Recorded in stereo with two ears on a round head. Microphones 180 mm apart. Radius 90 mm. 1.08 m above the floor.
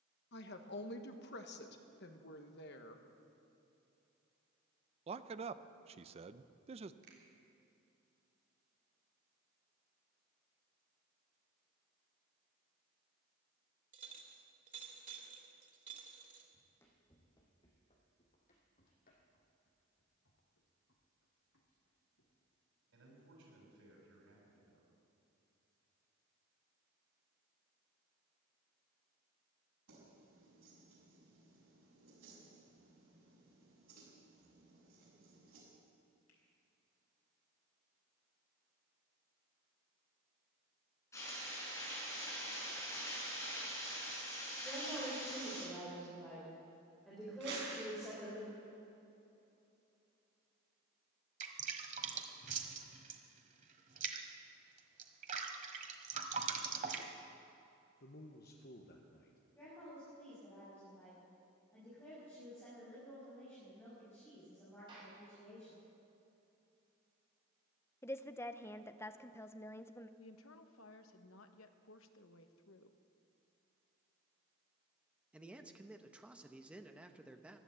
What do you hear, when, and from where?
0.3 s a woman speaking: 55° left (ahead or behind), 1.2 m
5.1 s a man speaking: 30° right (ahead or behind), 0.5 m
7.0 s a finger snap: 55° right (ahead or behind), 3.5 m
13.9 s a clink: 45° right (ahead or behind), 2.5 m
16.5 s running footsteps: 10° left (ahead or behind), 3.5 m; by 22.4 s 75° left (ahead or behind), 4.5 m
22.9 s a man speaking: 75° right (ahead or behind), 6.5 m
29.9 s keys jangling: 80° right, 6 m
36.3 s a finger snap: 85° left, 4 m
41.1 s frying: 15° left (ahead or behind), 6 m
44.6 s a woman speaking: centre (ahead or behind), 3.5 m
47.4 s crumpling: 60° right (ahead or behind), 6 m
51.4 s dripping: 40° right (ahead or behind), 1.4 m
58.0 s a man speaking: 50° left (ahead or behind), 1.1 m
59.5 s a woman speaking: 10° left (ahead or behind), 6 m
64.9 s a gunshot: 25° right (ahead or behind), 5 m
68.0 s a woman speaking: 15° left (ahead or behind), 0.6 m
70.2 s a woman speaking: 75° left (ahead or behind), 1.0 m
75.3 s a man speaking: 5° right (ahead or behind), 0.8 m